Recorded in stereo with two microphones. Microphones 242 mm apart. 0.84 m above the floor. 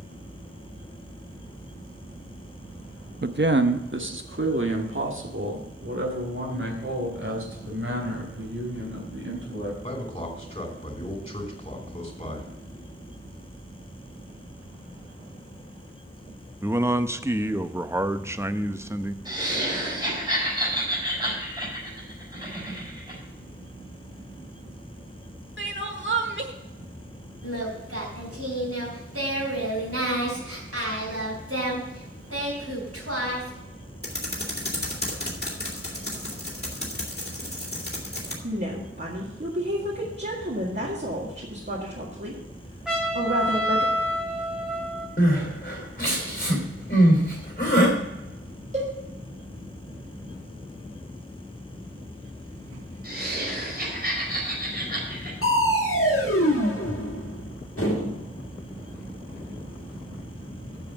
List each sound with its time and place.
3.2 s a man speaking: 45° right (ahead or behind), 0.6 m; by 9.7 s 55° right (ahead or behind), 5 m
9.8 s a man speaking: 25° left (ahead or behind), 3 m
16.6 s a man speaking: 10° right (ahead or behind), 0.5 m
19.2 s laughter: 20° right (ahead or behind), 5.5 m
25.6 s crying: 50° right (ahead or behind), 1.3 m
27.4 s singing: 70° right (ahead or behind), 4.5 m
34.0 s typing on a keyboard: 40° left (ahead or behind), 2.5 m
38.4 s a woman speaking: 45° right (ahead or behind), 1.8 m
42.9 s a trumpet: 5° right (ahead or behind), 3 m
45.2 s crying: 35° left (ahead or behind), 3 m
48.7 s a cowbell: 30° right (ahead or behind), 3.5 m
53.0 s laughter: 40° right (ahead or behind), 5 m
55.4 s crushing: 60° left (ahead or behind), 1.7 m